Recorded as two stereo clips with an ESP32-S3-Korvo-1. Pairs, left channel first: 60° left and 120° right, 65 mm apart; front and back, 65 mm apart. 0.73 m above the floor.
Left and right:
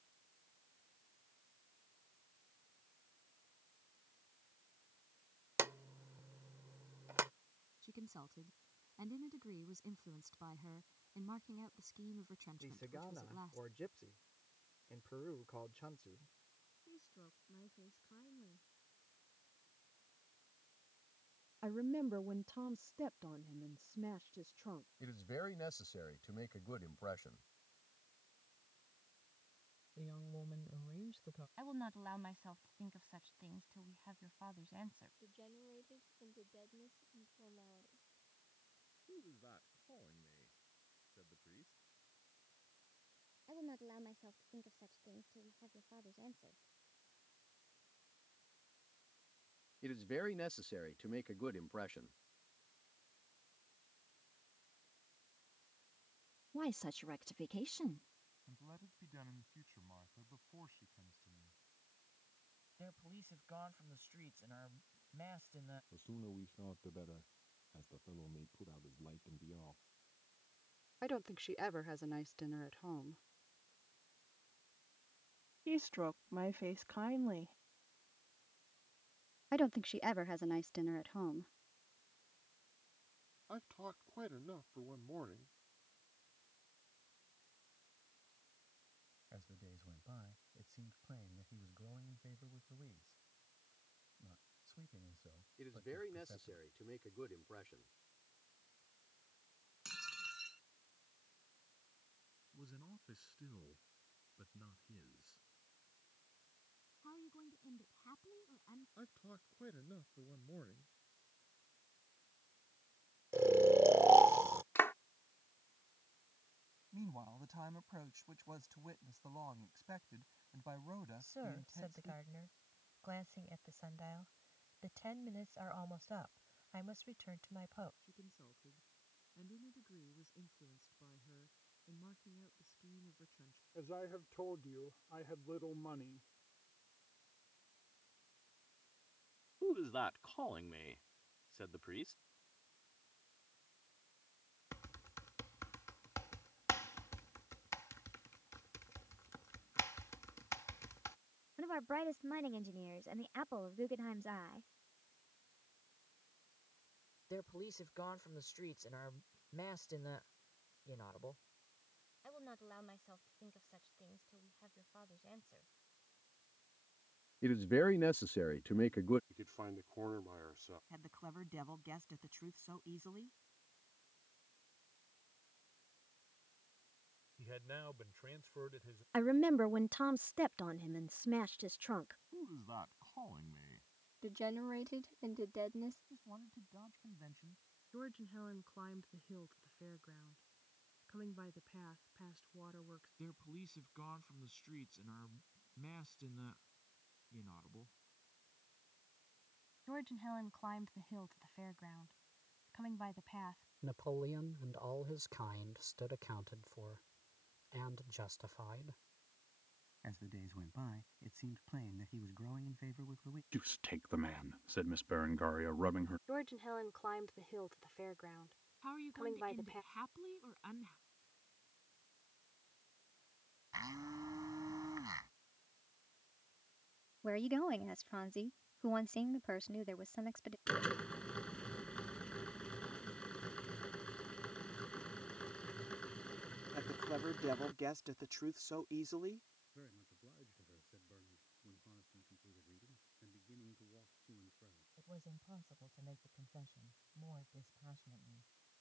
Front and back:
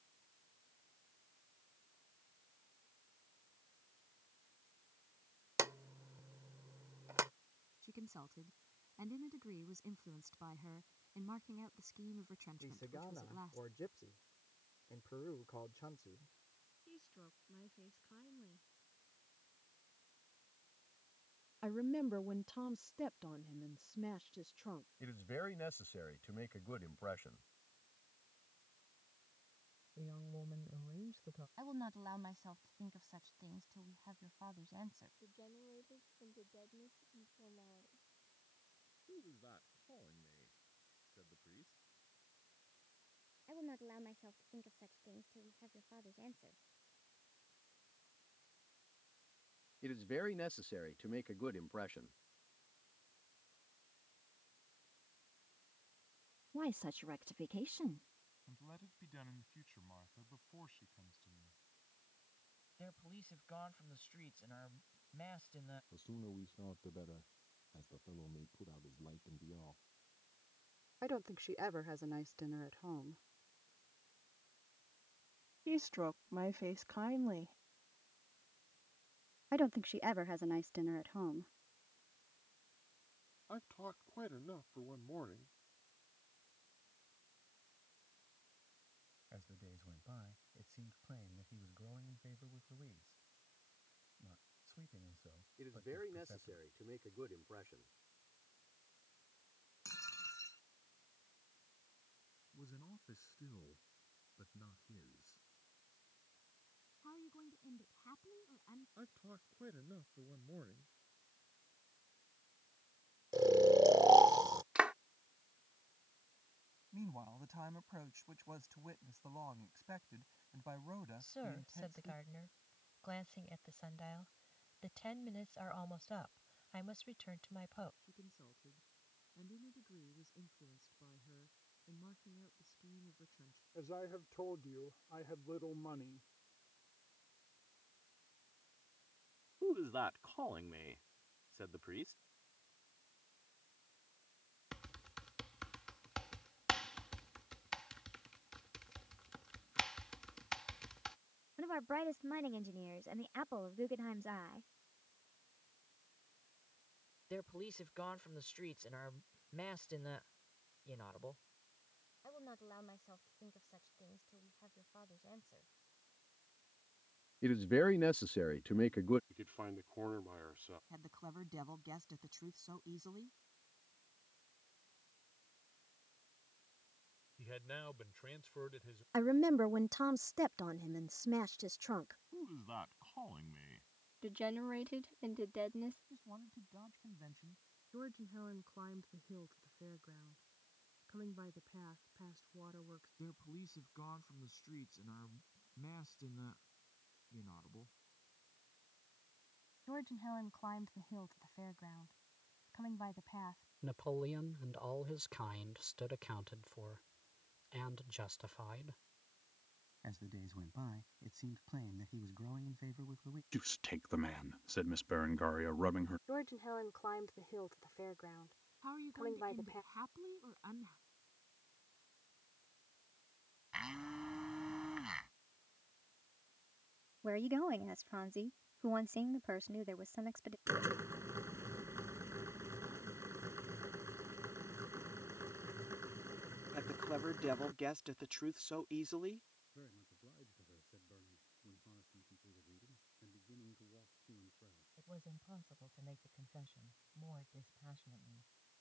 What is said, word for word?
She consulted, and in a degree was influenced by her in marking out the scheme of retrenchment the Sagana, which was at last... or gypsy, in Peru called Chunsu. He stroked my face kindly. I remember when Tom stepped on him and smashed his trunk. It is very necessary to make a good impression. The young woman arranged the talk. I will not allow myself to think of such things till we have your father's answer. Degenerated into deadness and formality. Who is that calling me? Said the priest. I will not allow myself to think of such things till we have your father's answer. It is very necessary to make a good impression. Why such rectification? And let it be done in the future, Martha, before she comes to me. Their police have gone from the streets and are massed in the... The sooner we start, the better, as the fellow may put out his light and be off. I don't think she ever has a nice dinner at home. He stroked my face kindly. I don't think she ever has a nice dinner at home. I've talked quite enough for one morning. As the days went by, it seemed plain that he was growing in favor with Louise. Not sweepingly so. It is very necessary to make a good impression. It was an office still, but not his. How are you going to end it, happily or un... I've talked quite enough for one morning. Meanwhile, the time approached which was to witness the long expected, and by Rhoda... Sir, the said the gardener, glancing at the sundial, the ten minutes are almost up. I must return to my post. She consulted, and in a degree was influenced by her in marking out the scheme of retrenchment. As I have told you, I had little money. Who is that calling me? Said the priest. One of our brightest mining engineers and the apple of Guggenheim's eye. Their police have gone from the streets and are massed in the... Inaudible. I will not allow myself to think of such things till we have your father's answer. It is very necessary to make a good... We could find the corner by ourselves. Had the clever devil guessed at the truth so easily? He had now been transferred at his... I remember when Tom stepped on him and smashed his trunk. Who is that calling me? Degenerated into deadness. Just wanted to dodge convention. George and Helen climbed the hill to the fairground. Coming by the path past waterworks. Their police have gone from the streets and are massed in the... Inaudible. George and Helen climbed the hill to the fairground. Coming by the path... Napoleon and all his kind stood accounted for, and justified. As the days went by, it seemed plain that he was growing in favor with Louise. Deuce take the man, said Miss Berengaria, rubbing her... George and Helen climbed the hill to the fairground. How are you going Coming to end it, happily or unhappily? Where are you going? Asked Phronsie, who on seeing the purse knew there was some expedition. Had the clever devil guessed at the truth so easily? Very much obliged to her, said Bernie, when Conniston completed reading, and beginning to walk to and fro. It was impossible to make the confession more dispassionately.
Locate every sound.
5.6 s a drawer: 155° right
7.8 s a woman speaking: 145° right
12.6 s a man speaking: 20° right
16.9 s a woman speaking: 85° left
21.6 s a woman speaking: 100° right
25.0 s a man speaking: 50° left
30.0 s a woman speaking: 150° left
31.6 s a woman speaking: 170° left
35.2 s a woman speaking: 30° right
39.1 s a man speaking: 25° left
43.5 s a woman speaking: 130° right
49.8 s a man speaking: 15° left
56.5 s a woman speaking: 140° left
58.5 s a man speaking: 80° right
62.8 s a man speaking: 70° right
65.9 s a man speaking: 5° left
71.0 s a woman speaking: 145° left
75.7 s a woman speaking: 165° right
79.5 s a woman speaking: 135° left
83.5 s a man speaking: 55° right
89.3 s a man speaking: 145° right
95.6 s a man speaking: 140° left
99.8 s dishes clattering: 35° right
102.5 s a man speaking: 40° right
107.0 s a woman speaking: 30° left
109.0 s a man speaking: 125° left
113.3 s snoring: 170° right
114.8 s a clap: 110° left
116.9 s a woman speaking: 145° right
121.2 s a woman speaking: 80° right
128.0 s a woman speaking: 20° left
133.8 s a man speaking: 15° left
139.6 s a man speaking: 130° left
144.7 s typing on a keyboard: 80° left
151.6 s a woman speaking: 150° right
157.3 s a man speaking: 70° left
162.2 s a woman speaking: 20° right
167.4 s a man speaking: 50° left
169.3 s a man speaking: 120° right
170.9 s a man speaking: 175° right
177.4 s a man speaking: 80° right
179.1 s a woman speaking: straight behind
182.3 s a man speaking: 105° right
184.2 s a woman speaking: 120° right
186.1 s a man speaking: 155° right
187.9 s a woman speaking: 160° left
193.2 s a man speaking: 25° right
199.9 s a woman speaking: 25° right
203.8 s a man speaking: 105° right
210.0 s a man speaking: 170° right
213.5 s a man speaking: 85° right
216.3 s a woman speaking: 25° right
218.8 s a woman speaking: 155° left
223.7 s a blender: 105° right
227.2 s a woman speaking: 130° left
230.7 s a drill: 135° left
236.7 s a man speaking: 110° right
239.8 s a man speaking: 30° right
245.0 s a woman speaking: 110° right